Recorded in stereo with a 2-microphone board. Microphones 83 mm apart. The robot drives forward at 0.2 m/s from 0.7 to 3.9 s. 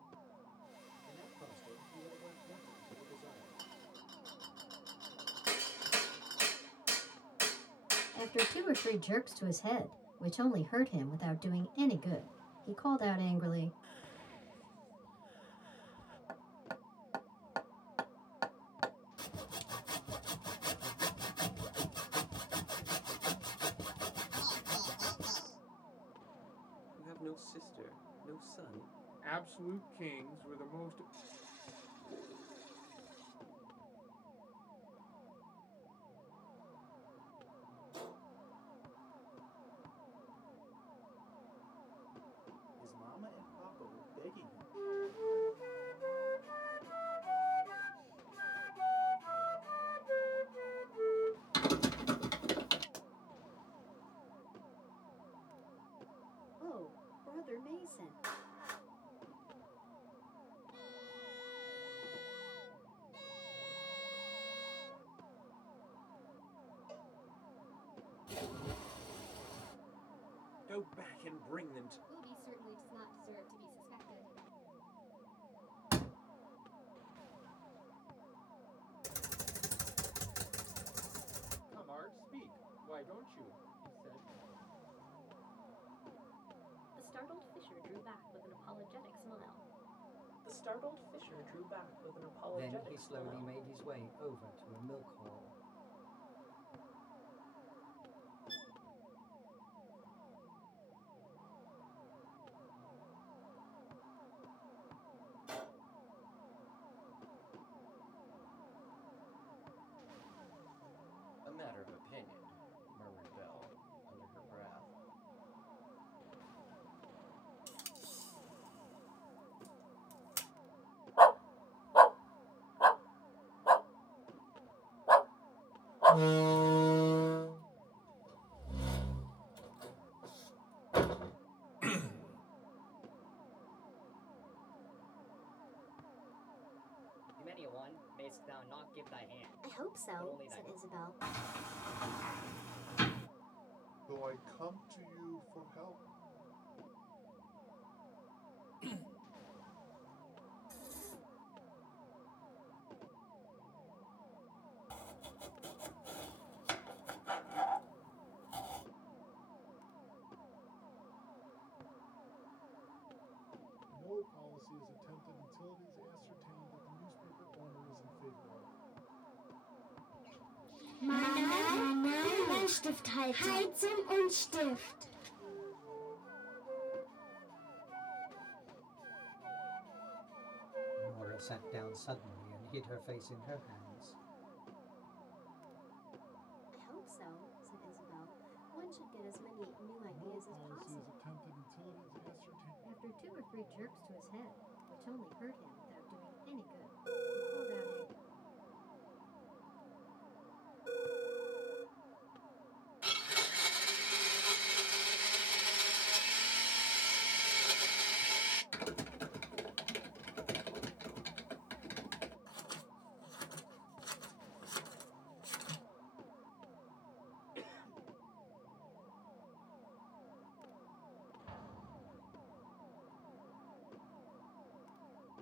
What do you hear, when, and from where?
1.1 s a man speaking: 40° right (ahead or behind), 1.7 m; by 3.5 s 35° right (ahead or behind), 1.8 m
3.6 s a rattle: 50° right (ahead or behind), 0.6 m
5.5 s hammering: 25° right (ahead or behind), 0.8 m
8.2 s a woman speaking: 55° left (ahead or behind), 1.6 m
13.8 s whispering: 20° left (ahead or behind), 0.8 m
16.3 s hammering: 45° right (ahead or behind), 0.6 m
19.2 s sawing: 60° left (ahead or behind), 0.6 m
24.4 s laughter: 35° right (ahead or behind), 2.5 m
27.0 s a man speaking: 30° left (ahead or behind), 0.9 m
29.2 s a man speaking: 30° left (ahead or behind), 0.8 m
31.1 s a toilet flushing: 30° right (ahead or behind), 1.9 m
37.9 s a gunshot: 80° right, 0.9 m
42.8 s a man speaking: 45° right (ahead or behind), 1.4 m
44.7 s a flute: 35° left (ahead or behind), 1.3 m
51.5 s typing on a keyboard: 50° left (ahead or behind), 0.7 m
52.9 s a pop: 10° right (ahead or behind), 1.8 m
56.6 s a woman speaking: 15° left (ahead or behind), 1.2 m
58.2 s a clap: 30° right (ahead or behind), 1.4 m
60.7 s a violin: 55° right (ahead or behind), 1.9 m
63.1 s a violin: 40° left (ahead or behind), 1.9 m
66.9 s a cowbell: 15° right (ahead or behind), 1.7 m
68.3 s a splash: 70° left (ahead or behind), 1.5 m
70.7 s a man speaking: 30° left (ahead or behind), 1.0 m
72.1 s a woman speaking: 50° right (ahead or behind), 1.3 m
75.9 s a door slam: 35° right (ahead or behind), 1.7 m
79.0 s typing on a keyboard: 45° right (ahead or behind), 1.8 m
81.7 s a woman speaking: 15° right (ahead or behind), 1.5 m
87.0 s a woman speaking: 15° right (ahead or behind), 0.8 m
90.4 s a woman speaking: 40° right (ahead or behind), 1.9 m
92.5 s a man speaking: 15° right (ahead or behind), 1.0 m
98.5 s a violin: 65° left (ahead or behind), 0.7 m
105.5 s a gunshot: 15° right (ahead or behind), 1.0 m
111.5 s a woman speaking: 40° left (ahead or behind), 1.3 m
117.7 s tape being pulled: 30° right (ahead or behind), 1.2 m
121.2 s a dog barking: 50° left (ahead or behind), 0.8 m
126.1 s a door slam: 60° left (ahead or behind), 1.2 m
131.8 s throat clearing: 25° left (ahead or behind), 1.0 m
137.4 s a man speaking: 20° left (ahead or behind), 1.1 m
139.6 s a woman speaking: 30° right (ahead or behind), 1.1 m
141.2 s a sliding door: 35° left (ahead or behind), 0.7 m
144.1 s a man speaking: 50° right (ahead or behind), 1.3 m
148.8 s throat clearing: 75° left (ahead or behind), 0.8 m
150.6 s a zipper: 45° left (ahead or behind), 1.2 m
154.9 s chopping: 25° left (ahead or behind), 0.7 m
163.9 s a man speaking: 55° left (ahead or behind), 1.4 m
170.1 s a cupboard door: 20° left (ahead or behind), 1.2 m
175.4 s a flute: 65° right (ahead or behind), 1.2 m
181.0 s a man speaking: 45° left (ahead or behind), 1.3 m
186.7 s a woman speaking: 30° left (ahead or behind), 1.0 m
190.1 s a man speaking: 25° right (ahead or behind), 1.1 m
192.8 s a woman speaking: 20° right (ahead or behind), 1.0 m
197.1 s a phone ringing: 45° right (ahead or behind), 1.6 m
203.0 s a blender: 20° right (ahead or behind), 1.3 m
208.7 s typing on a keyboard: 30° left (ahead or behind), 0.6 m
212.5 s scissors: 55° left (ahead or behind), 0.7 m
217.6 s a cough: 30° right (ahead or behind), 2 m
221.5 s an explosion: 90° right, 1.3 m